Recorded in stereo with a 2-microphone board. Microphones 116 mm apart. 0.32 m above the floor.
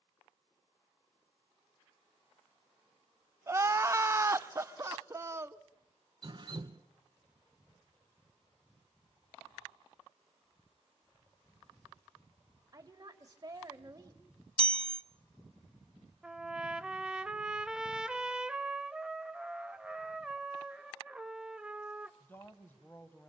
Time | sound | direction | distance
3.5 | crying | 25° right (ahead or behind) | 0.7 m
6.2 | dripping | 40° right (ahead or behind) | 1.0 m
12.7 | a woman speaking | 30° right (ahead or behind) | 1.6 m
14.6 | a chime | 55° right (ahead or behind) | 0.5 m
16.2 | a trumpet | 5° right (ahead or behind) | 0.8 m
22.2 | a woman speaking | 15° left (ahead or behind) | 1.8 m